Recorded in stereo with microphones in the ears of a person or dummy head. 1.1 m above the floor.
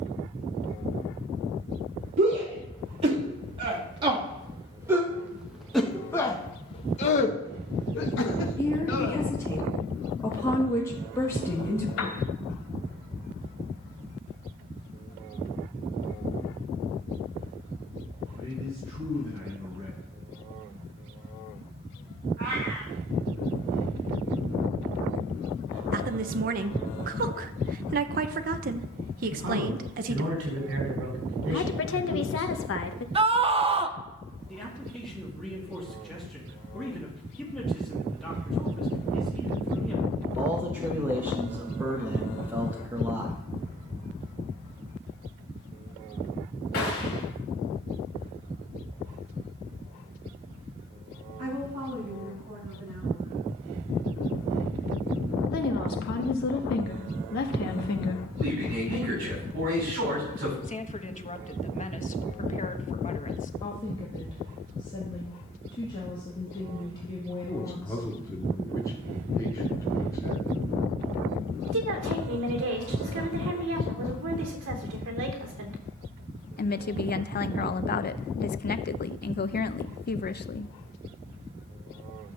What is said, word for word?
Here he hesitated, upon which bursting into But it is true that I am a rebel. Happened this morning. Cook, and I'd quite forgotten, he explained oh, as he... In order to repair the road. I had to pretend to be satisfied with... Oh! The application of reinforced suggestion, or even of hypnotism in the doctor's office, is even for him. All the tribulations of Birdland fell to her lot. I will follow you in a quarter of an hour. Lenny-Los prodded his little finger, left-hand finger, leaving a handkerchief or a short to... Sanford interrupted the menace, prepared for utterance. I'll think of it, said Lee, too jealous of indignity to give way at once. I was puzzled to know which patient to accept. It did not take me many days to discover that Henrietta was a worthy successor to her late husband. And Mitchell began telling her all about it, disconnectedly, incoherently, feverishly.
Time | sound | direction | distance
2.2 | a shout | 40° right (ahead or behind) | 3 m
8.6 | a woman speaking | 15° left (ahead or behind) | 1.8 m
12.0 | a piano | 65° left (ahead or behind) | 3.5 m
18.3 | a man speaking | 35° right (ahead or behind) | 7.5 m
22.4 | a cat meowing | 50° right (ahead or behind) | 4.5 m
25.9 | a woman speaking | 45° right (ahead or behind) | 0.9 m
29.3 | a man speaking | 70° right (ahead or behind) | 5 m
31.5 | a woman speaking | 65° left (ahead or behind) | 1.3 m
33.1 | a scream | 25° right (ahead or behind) | 0.8 m
34.5 | a man speaking | 5° left (ahead or behind) | 2.5 m
40.4 | a man speaking | 10° right (ahead or behind) | 1.4 m
46.7 | a gunshot | 55° left (ahead or behind) | 3.5 m
51.4 | a woman speaking | 40° right (ahead or behind) | 6.5 m
55.5 | a woman speaking | 55° left (ahead or behind) | 1.6 m
58.4 | a man speaking | 55° right (ahead or behind) | 8.5 m
60.6 | a woman speaking | 30° left (ahead or behind) | 1.3 m
63.6 | a woman speaking | 25° left (ahead or behind) | 1.7 m
67.5 | a man speaking | 15° left (ahead or behind) | 2.0 m
71.7 | a woman speaking | 70° right (ahead or behind) | 3.5 m
76.6 | a woman speaking | 45° left (ahead or behind) | 0.6 m